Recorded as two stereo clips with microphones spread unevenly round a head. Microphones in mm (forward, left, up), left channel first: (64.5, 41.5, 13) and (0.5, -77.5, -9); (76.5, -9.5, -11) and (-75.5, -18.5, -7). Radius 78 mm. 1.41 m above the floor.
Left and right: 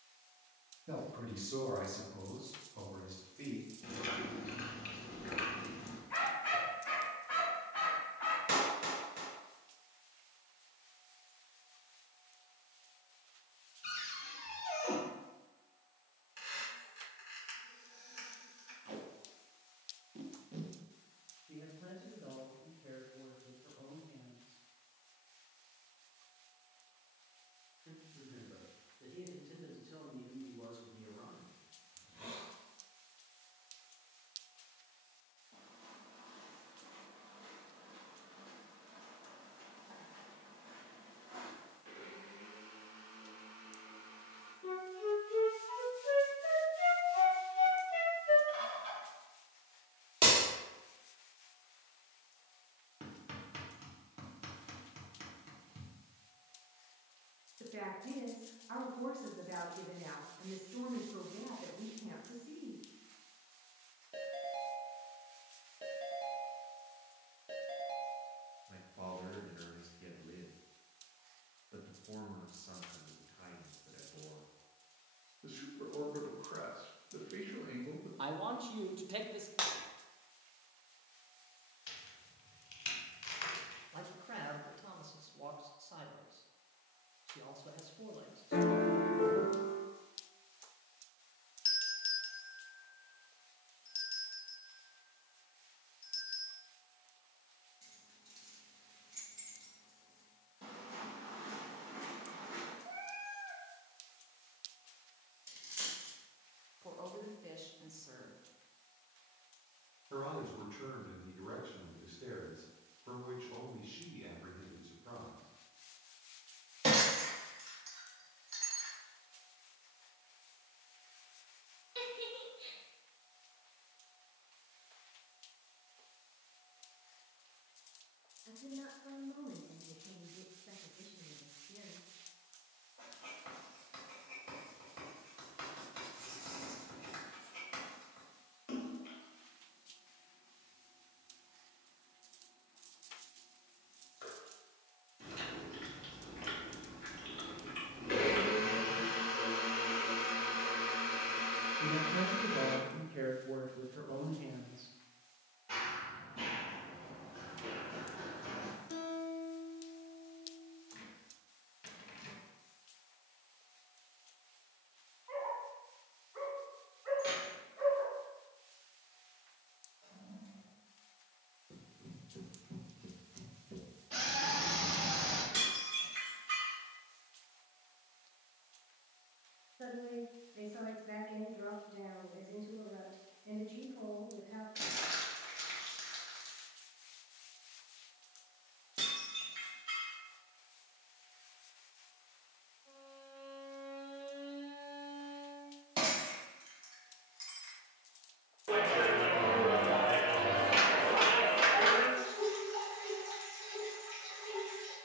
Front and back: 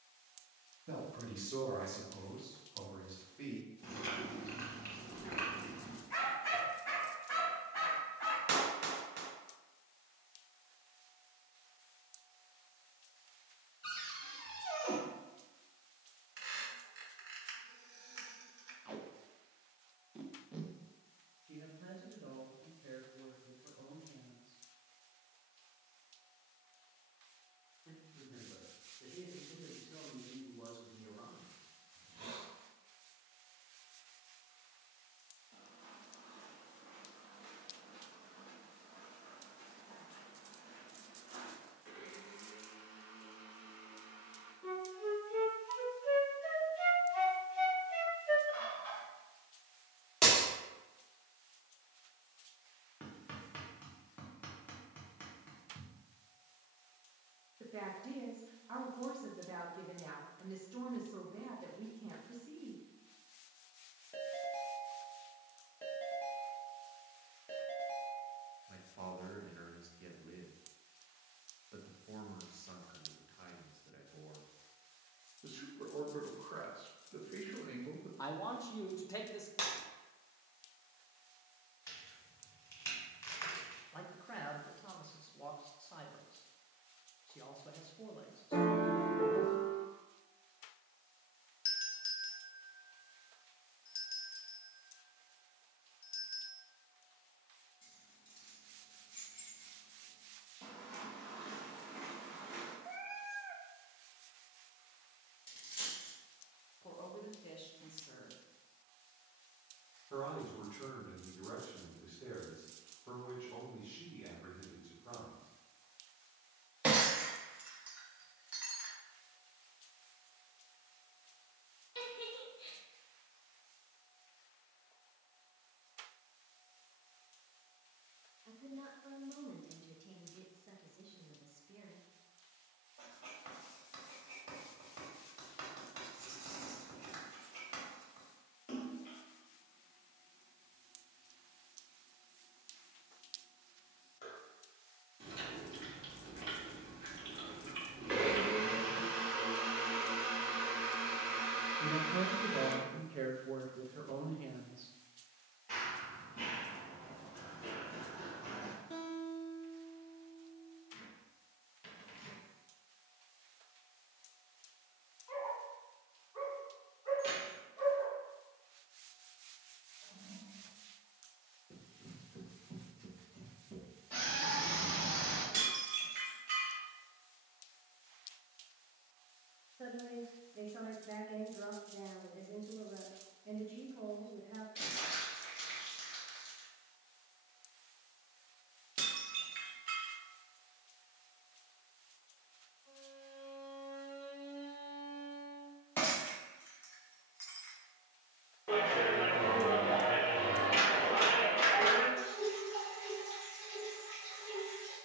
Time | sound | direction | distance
0.9 | a man speaking | 150° right | 1.4 m
3.8 | chewing | 75° left | 0.9 m
6.1 | a dog barking | 40° left | 0.9 m
8.5 | a clap | 155° right | 0.8 m
13.8 | a cupboard door | 60° left | 0.9 m
16.4 | a squeak | 175° right | 1.2 m
18.9 | tape being pulled | 95° right | 0.5 m
21.4 | a woman speaking | 175° right | 1.2 m
27.9 | a man speaking | 70° right | 1.4 m
31.9 | a hiss | 155° left | 1.0 m
35.5 | footsteps | 165° right | 1.6 m
41.9 | a blender | 95° right | 1.3 m
44.6 | a flute | 100° left | 0.8 m
48.5 | a bird | 75° right | 1.0 m
50.2 | breaking glass | 80° right | 1.1 m
53.0 | hammering | 75° right | 0.9 m
57.6 | a woman speaking | 115° right | 1.0 m
64.1 | a ringtone | 70° right | 0.8 m
68.7 | a man speaking | 145° right | 0.7 m
75.4 | a man speaking | 130° right | 0.8 m
78.2 | a man speaking | 65° right | 0.5 m
79.6 | breaking glass | 30° right | 0.9 m
81.9 | a crack | 70° left | 1.3 m
83.9 | a man speaking | 80° right | 0.7 m
88.5 | a piano | 70° left | 0.6 m
91.7 | a doorbell | 10° left | 0.5 m
97.8 | keys jangling | 55° right | 1.4 m
100.6 | footsteps | 80° right | 2.0 m
102.8 | a cat meowing | 105° right | 0.6 m
105.5 | a dropped coin | 45° right | 1.0 m
106.8 | a woman speaking | 55° right | 0.8 m
110.1 | a man speaking | 75° right | 1.8 m
116.8 | breaking glass | 105° right | 0.9 m
122.0 | a giggle | 60° right | 0.9 m
128.4 | a woman speaking | 125° right | 0.9 m
133.0 | writing | 145° right | 1.5 m
138.7 | a splash | 50° left | 0.6 m
145.2 | chewing | 135° right | 1.2 m
148.1 | a blender | 100° left | 0.6 m
151.8 | a woman speaking | 130° right | 0.7 m
155.7 | running footsteps | 85° right | 1.9 m
158.9 | a guitar | 50° left | 0.5 m
160.9 | a cupboard door | 55° left | 0.8 m
165.3 | a dog barking | 50° right | 1.4 m
167.2 | keys jangling | 125° right | 1.4 m
170.0 | a toilet flushing | 75° right | 1.1 m
171.7 | running footsteps | 65° right | 1.4 m
174.1 | a scream | 75° right | 1.5 m
175.5 | dishes clattering | 140° right | 1.4 m
179.8 | a woman speaking | 100° right | 1.1 m
184.8 | crumpling | 50° right | 1.3 m
189.0 | dishes clattering | 175° left | 0.7 m
192.8 | a violin | 75° right | 1.6 m
196.0 | breaking glass | 70° right | 0.9 m
198.7 | a clap | 70° right | 1.8 m
202.2 | dripping | 50° right | 1.6 m